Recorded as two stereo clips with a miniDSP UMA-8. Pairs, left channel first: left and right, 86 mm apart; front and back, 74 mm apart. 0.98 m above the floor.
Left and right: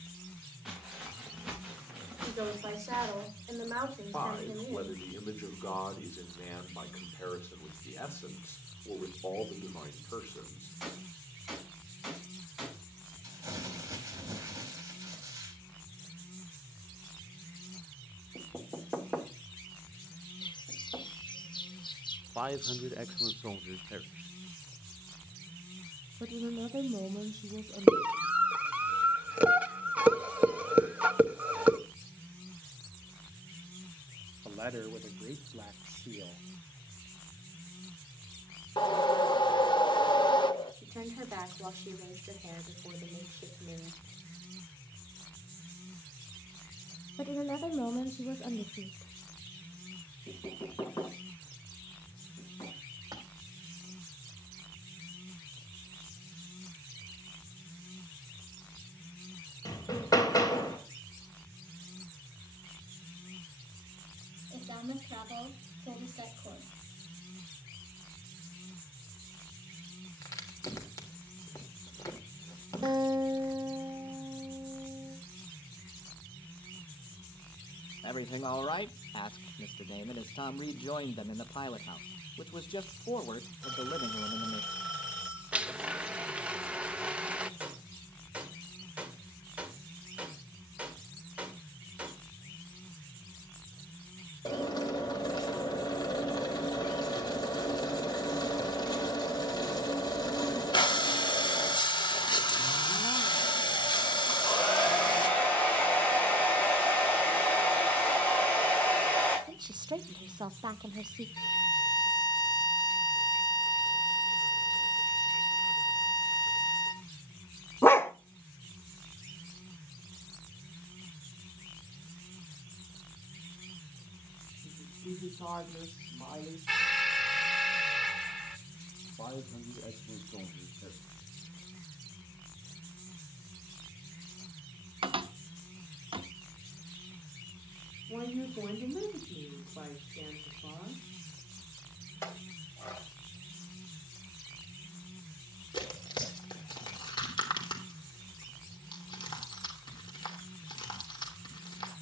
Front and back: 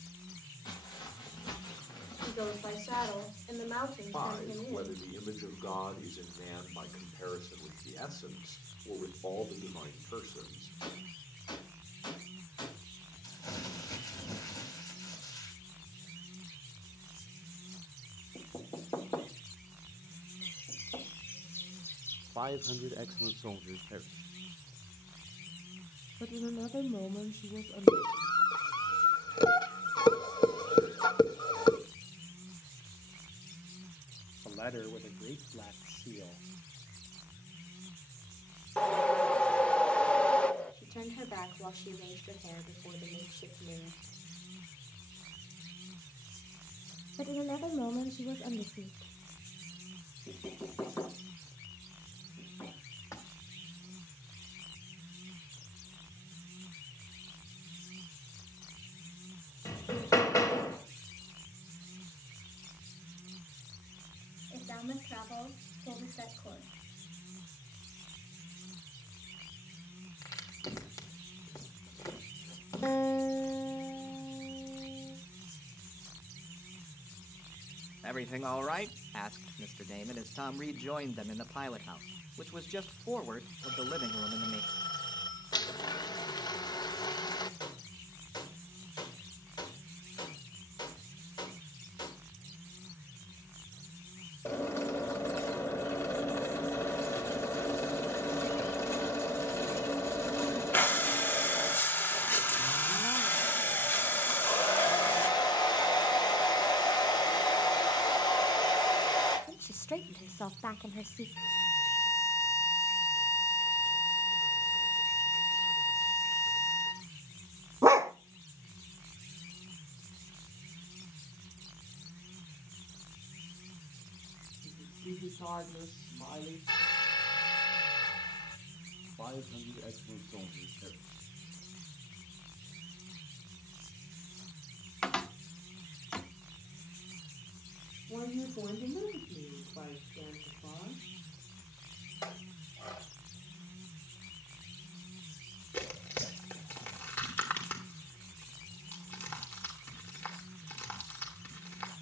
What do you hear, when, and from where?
0.7 s footsteps: 5° right, 5 m; by 3.2 s 15° right, 6.5 m
2.2 s a woman speaking: 35° right, 4 m
4.1 s a man speaking: 25° left, 3 m
10.8 s a gunshot: straight ahead, 7 m
13.2 s crumpling: 35° right, 4.5 m
18.4 s knocking: 5° right, 2.5 m
20.4 s a bird: 60° left, 0.6 m
22.4 s a man speaking: 165° right, 0.5 m
26.2 s a woman speaking: 50° right, 0.8 m
27.9 s a scream: 15° right, 1.3 m
34.5 s a man speaking: 35° right, 1.0 m
38.8 s a whoosh: 75° left, 0.7 m
40.7 s a woman speaking: 30° right, 2.5 m
47.2 s a woman speaking: 30° left, 1.0 m
50.3 s knocking: 50° left, 7.5 m
53.1 s a splash: 50° right, 2.5 m
59.6 s hammering: 45° left, 3.5 m
64.5 s a woman speaking: 55° right, 4.5 m
70.2 s a crack: 40° left, 3 m
72.8 s a guitar: 55° right, 1.4 m
78.0 s a man speaking: 85° left, 0.7 m
83.6 s a phone ringing: straight ahead, 9.5 m
85.5 s a blender: 15° right, 0.7 m
87.6 s a gunshot: 15° right, 2.0 m
94.5 s a drill: 55° left, 3 m
100.7 s breathing: 60° left, 1.0 m
104.3 s a hair dryer: 15° left, 6.5 m
109.5 s a woman speaking: 60° right, 0.7 m
111.4 s a violin: 50° left, 0.5 m
117.8 s a dog barking: 150° left, 1.0 m
124.6 s a woman speaking: 15° left, 8.5 m
126.7 s an alarm: straight ahead, 0.8 m
129.2 s a man speaking: 65° left, 1.2 m
135.0 s a cupboard door: 80° right, 0.6 m
138.1 s a woman speaking: 5° left, 3 m
142.2 s a clink: 30° left, 3 m
145.7 s tearing paper: 60° left, 3 m